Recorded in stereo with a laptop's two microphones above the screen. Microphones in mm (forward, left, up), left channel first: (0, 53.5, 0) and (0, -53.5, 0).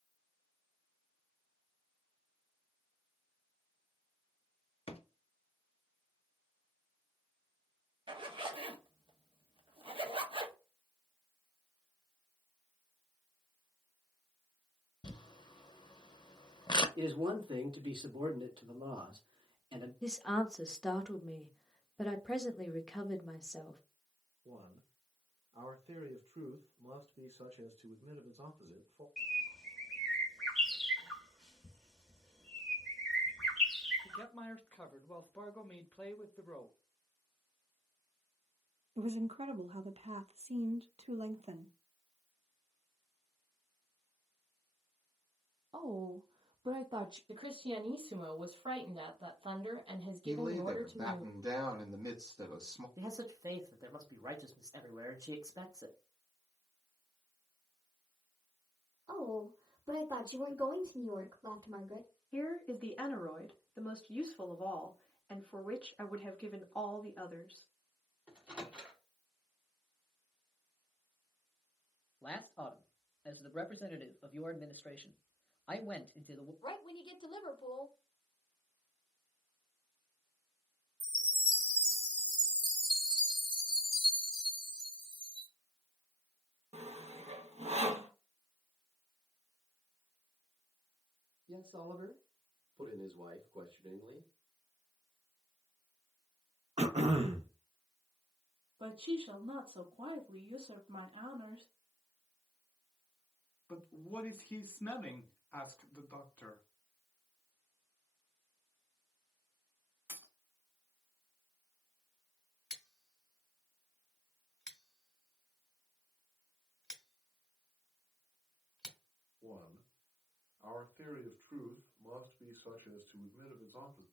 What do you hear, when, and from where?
4.9 s a drawer: 65° left (ahead or behind), 0.5 m
8.1 s a zipper: 50° right (ahead or behind), 0.9 m
15.0 s crumpling: 40° left (ahead or behind), 0.7 m
17.0 s a man speaking: 50° right (ahead or behind), 1.7 m
20.0 s a woman speaking: 5° left (ahead or behind), 0.9 m
24.4 s a man speaking: 75° right (ahead or behind), 0.8 m
29.2 s a bird: 5° left (ahead or behind), 1.6 m
34.0 s a man speaking: 15° left (ahead or behind), 1.1 m
39.0 s a woman speaking: 70° right (ahead or behind), 0.5 m
45.7 s a woman speaking: 45° right (ahead or behind), 0.6 m
47.3 s a woman speaking: 60° right (ahead or behind), 1.2 m
50.2 s a man speaking: 35° right (ahead or behind), 1.3 m
53.0 s a man speaking: 35° right (ahead or behind), 1.3 m
59.1 s a woman speaking: 35° right (ahead or behind), 2 m
62.3 s a woman speaking: 10° left (ahead or behind), 1.8 m
68.3 s a microwave: 15° right (ahead or behind), 1.8 m
72.2 s a man speaking: 10° left (ahead or behind), 0.5 m
76.6 s a woman speaking: 50° left (ahead or behind), 0.6 m
81.0 s a chime: 45° right (ahead or behind), 1.6 m
86.7 s sawing: 85° right, 0.8 m
91.5 s a man speaking: 50° right (ahead or behind), 1.2 m
96.8 s throat clearing: 75° right (ahead or behind), 0.9 m
98.8 s a woman speaking: 55° right (ahead or behind), 1.5 m
103.7 s a man speaking: 15° left (ahead or behind), 2 m
110.1 s a dropped coin: 20° right (ahead or behind), 0.9 m
112.7 s scissors: 10° left (ahead or behind), 2 m
119.4 s a man speaking: 20° right (ahead or behind), 2 m